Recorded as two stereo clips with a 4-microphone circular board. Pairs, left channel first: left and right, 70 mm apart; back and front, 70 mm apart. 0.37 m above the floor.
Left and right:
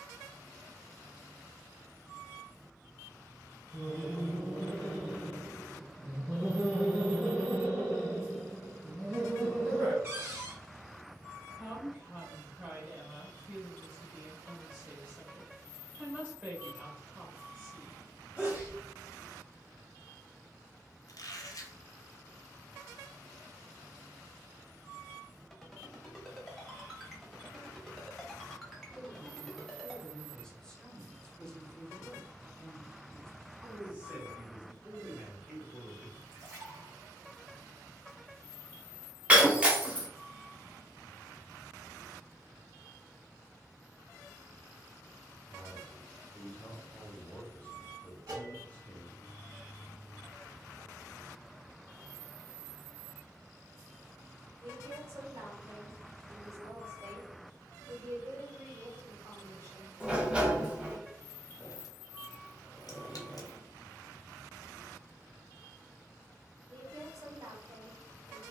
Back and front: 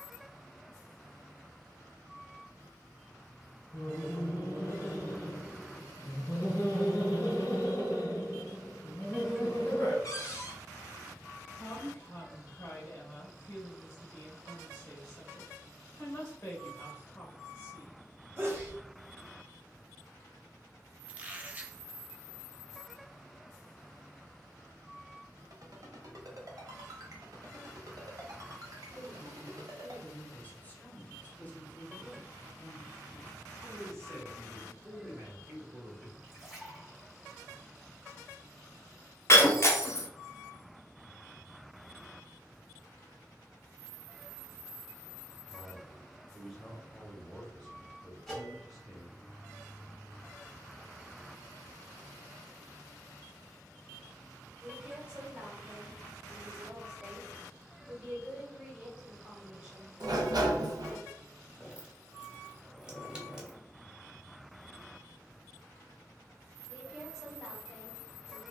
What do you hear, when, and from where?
3.7 s laughter: 170° right, 1.2 m
10.0 s a cupboard door: 140° right, 1.5 m
11.6 s a woman speaking: 145° right, 1.2 m
18.4 s a sneeze: 25° right, 0.9 m
21.1 s a squeak: 65° left, 0.6 m
25.5 s a ringtone: 5° left, 0.9 m
28.9 s a woman speaking: 160° left, 0.8 m
33.4 s a man speaking: 25° right, 1.2 m
36.2 s a splash: 80° right, 1.5 m
39.3 s breaking glass: 155° right, 0.7 m
45.5 s a man speaking: 100° left, 1.1 m
48.3 s a bell: 100° right, 1.2 m
54.6 s a woman speaking: 70° right, 1.5 m
60.0 s a sliding door: 15° right, 0.5 m
61.6 s dripping: 80° left, 0.8 m
66.7 s a woman speaking: 85° right, 1.9 m